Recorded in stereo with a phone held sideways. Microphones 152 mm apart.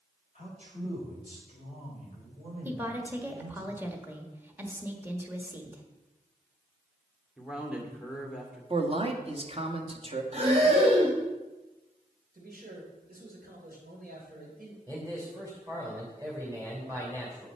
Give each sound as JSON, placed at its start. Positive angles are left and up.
{"t": 0.3, "sound": "a man speaking", "side_deg": -55, "distance_m": 4.5}
{"t": 2.6, "sound": "a woman speaking", "side_deg": -15, "distance_m": 1.3}
{"t": 7.4, "sound": "a man speaking", "side_deg": -5, "distance_m": 2.0}
{"t": 8.7, "sound": "a man speaking", "side_deg": -40, "distance_m": 1.2}
{"t": 10.3, "sound": "breathing", "side_deg": -40, "distance_m": 4.0}
{"t": 12.3, "sound": "a man speaking", "side_deg": -80, "distance_m": 3.0}
{"t": 14.9, "sound": "a man speaking", "side_deg": -30, "distance_m": 3.0}